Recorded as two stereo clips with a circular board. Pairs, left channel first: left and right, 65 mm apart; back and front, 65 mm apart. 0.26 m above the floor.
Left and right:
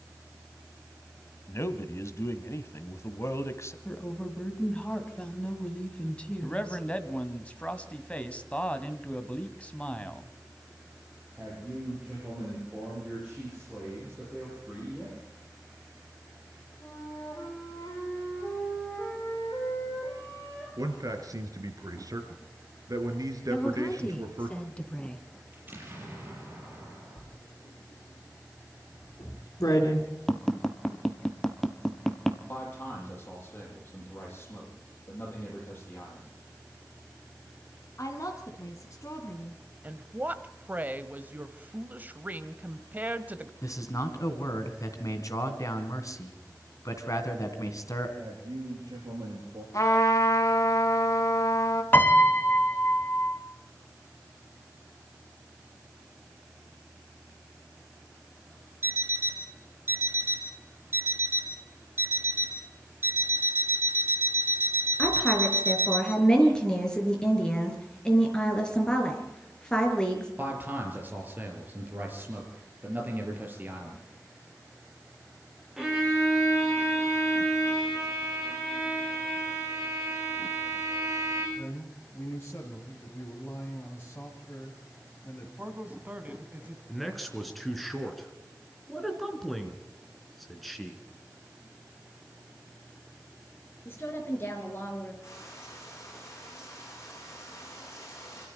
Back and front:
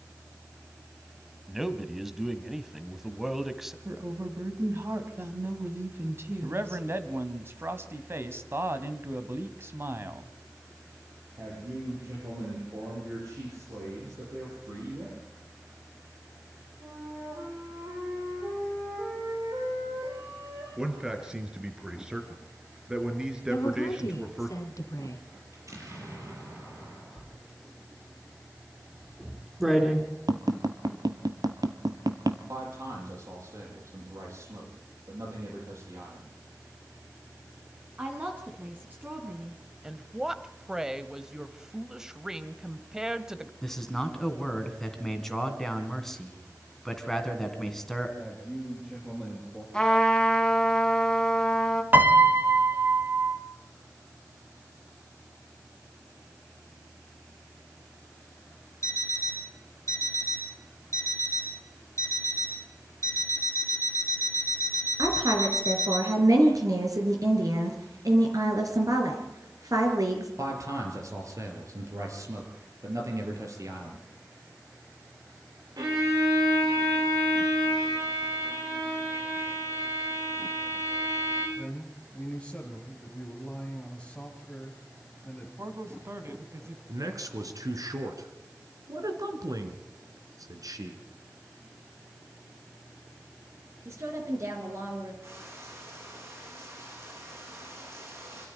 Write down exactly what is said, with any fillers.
Nobody is doing anything with the world except... Her overburdened heart found no relief in tears. Reverend Edwin's frosty face thawed into a bleak smile. Have you gentlemen informed your chief slaves that they're free yet? One fact seems to be pretty certain, that when these depredations no, were first... Writing. Five times I saw sails and bright smoke, but nothing ever touched the island. I loved the place extraordinarily. And what, pray, was your foolish ring compared to the... This is not a word that may draw down mercy, but rather that may stir... Have you gentlemen... Pilots, therefore, had many canoes of the Indians in the Isle of Sambale, five leagues... Five times I saw sails and bright smoke, but nothing ever touched the island. Then we knew suddenly that we were lying on a soft earth, and that Fargo started as if... Next was too short. What a dumpling, said she. We strode up and down the long river.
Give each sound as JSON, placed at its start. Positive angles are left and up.
{"t": 1.5, "sound": "a man speaking", "azimuth_deg": 85, "distance_m": 1.4}
{"t": 3.9, "sound": "a woman speaking", "azimuth_deg": 25, "distance_m": 2.0}
{"t": 6.4, "sound": "a man speaking", "azimuth_deg": 30, "distance_m": 1.5}
{"t": 11.4, "sound": "a man speaking", "azimuth_deg": -15, "distance_m": 8.5}
{"t": 16.8, "sound": "a flute", "azimuth_deg": 40, "distance_m": 9.5}
{"t": 20.8, "sound": "a man speaking", "azimuth_deg": -75, "distance_m": 3.0}
{"t": 23.5, "sound": "a woman speaking", "azimuth_deg": 160, "distance_m": 3.0}
{"t": 25.5, "sound": "an explosion", "azimuth_deg": -30, "distance_m": 7.5}
{"t": 27.2, "sound": "writing", "azimuth_deg": 85, "distance_m": 3.5}
{"t": 30.3, "sound": "tapping", "azimuth_deg": 10, "distance_m": 1.1}
{"t": 32.5, "sound": "a man speaking", "azimuth_deg": 30, "distance_m": 9.5}
{"t": 38.0, "sound": "a woman speaking", "azimuth_deg": 60, "distance_m": 2.0}
{"t": 39.8, "sound": "a woman speaking", "azimuth_deg": -70, "distance_m": 1.0}
{"t": 43.6, "sound": "a man speaking", "azimuth_deg": 95, "distance_m": 3.0}
{"t": 48.2, "sound": "a man speaking", "azimuth_deg": -85, "distance_m": 6.5}
{"t": 49.7, "sound": "a trumpet", "azimuth_deg": 105, "distance_m": 2.0}
{"t": 51.9, "sound": "a piano", "azimuth_deg": 45, "distance_m": 1.4}
{"t": 58.8, "sound": "an alarm clock", "azimuth_deg": -140, "distance_m": 3.0}
{"t": 65.0, "sound": "a woman speaking", "azimuth_deg": 15, "distance_m": 4.5}
{"t": 70.4, "sound": "a man speaking", "azimuth_deg": -30, "distance_m": 4.5}
{"t": 75.8, "sound": "a violin", "azimuth_deg": -5, "distance_m": 5.0}
{"t": 81.6, "sound": "a man speaking", "azimuth_deg": 115, "distance_m": 2.0}
{"t": 85.6, "sound": "a man speaking", "azimuth_deg": -30, "distance_m": 2.5}
{"t": 86.9, "sound": "a man speaking", "azimuth_deg": 0, "distance_m": 3.0}
{"t": 93.8, "sound": "a woman speaking", "azimuth_deg": 35, "distance_m": 4.5}
{"t": 95.2, "sound": "frying", "azimuth_deg": 45, "distance_m": 6.0}